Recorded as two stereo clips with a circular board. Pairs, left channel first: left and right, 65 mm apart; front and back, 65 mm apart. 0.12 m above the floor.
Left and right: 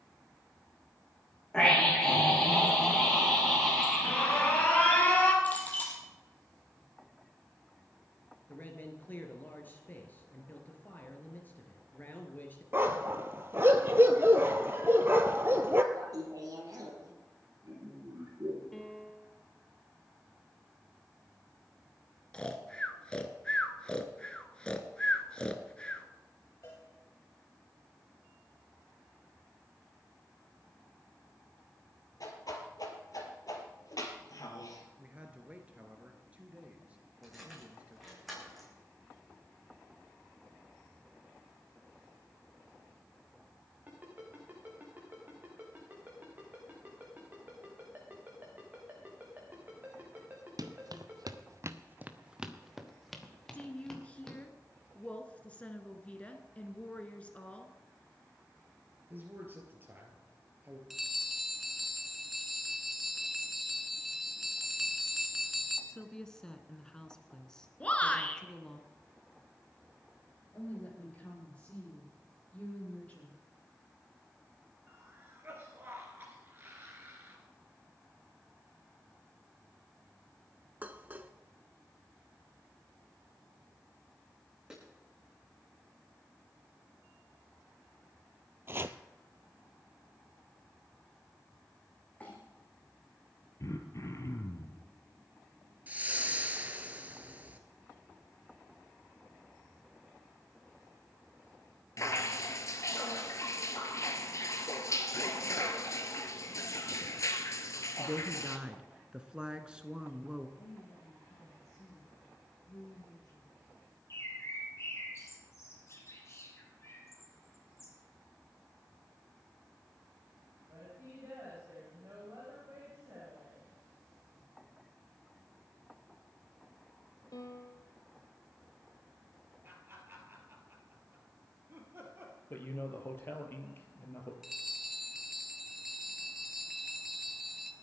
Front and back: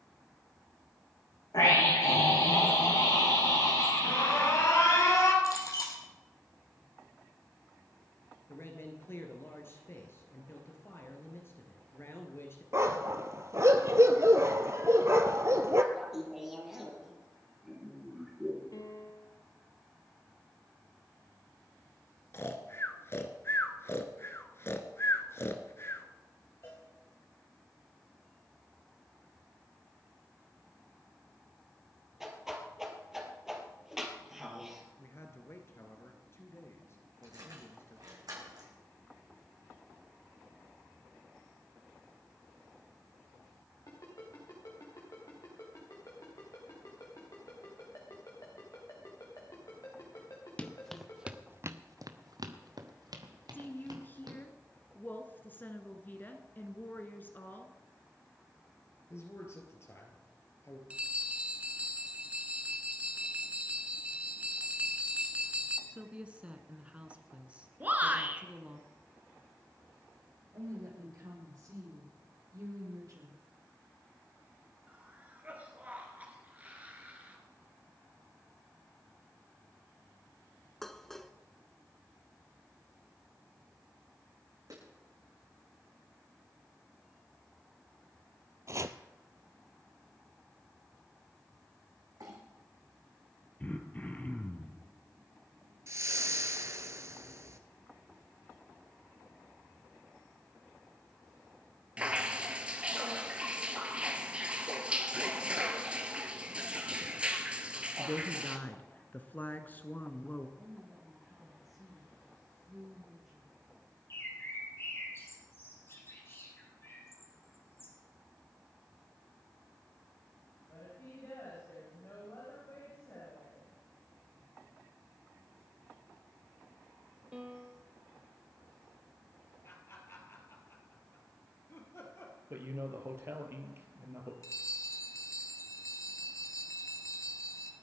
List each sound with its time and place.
1.5 s a scream: 10° left, 7.5 m; by 5.0 s 5° right, 12 m
4.0 s an alarm: 30° left, 3 m
5.4 s a clink: 25° left, 3 m
8.5 s a man speaking: 35° left, 2.5 m
12.7 s a dog barking: 140° right, 1.2 m
15.9 s laughter: 95° right, 4 m
18.7 s a piano: 5° left, 1.2 m
22.3 s snoring: 20° left, 1.3 m
26.6 s a cowbell: 45° left, 5 m
32.2 s a whoosh: 95° left, 2.5 m
35.0 s a man speaking: 30° right, 2 m
37.2 s keys jangling: straight behind, 5.5 m
43.9 s a ringtone: 30° right, 5.5 m
50.6 s running footsteps: 70° right, 1.6 m; by 54.4 s 165° left, 4 m
53.5 s a woman speaking: 35° left, 1.6 m
59.1 s a man speaking: 40° right, 3 m
60.9 s a bell: 170° right, 1.6 m
65.9 s a woman speaking: 150° left, 1.2 m
67.8 s a shout: 140° left, 2 m
70.5 s a woman speaking: 155° left, 5.5 m
74.9 s a cough: 130° right, 2 m
80.8 s dishes clattering: 80° right, 0.8 m
84.7 s a clap: 175° right, 8 m
88.7 s chopping: 145° right, 0.7 m
92.2 s a clink: 155° left, 3.5 m
93.6 s throat clearing: 60° left, 1.7 m
95.9 s a whoosh: 150° right, 1.1 m
102.0 s dripping: 110° left, 1.3 m
108.0 s a woman speaking: 30° right, 1.2 m
110.6 s a woman speaking: 100° left, 5 m
114.1 s a bird: 45° left, 4 m
120.7 s a woman speaking: 45° right, 9.5 m
127.3 s a piano: 105° left, 1.1 m
129.6 s laughter: 45° right, 4 m
132.5 s a man speaking: 135° left, 2.5 m
134.4 s a bell: 10° right, 1.5 m